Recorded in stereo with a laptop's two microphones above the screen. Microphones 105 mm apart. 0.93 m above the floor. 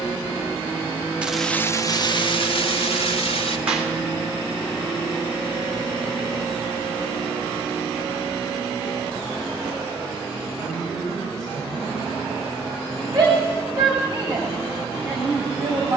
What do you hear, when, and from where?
1.2 s keys jangling: 10° right (ahead or behind), 0.7 m; by 3.6 s 70° left (ahead or behind), 2.5 m
3.7 s a clap: 10° right (ahead or behind), 3 m
10.6 s a man speaking: 5° left (ahead or behind), 5.5 m
13.1 s a shout: 30° right (ahead or behind), 3 m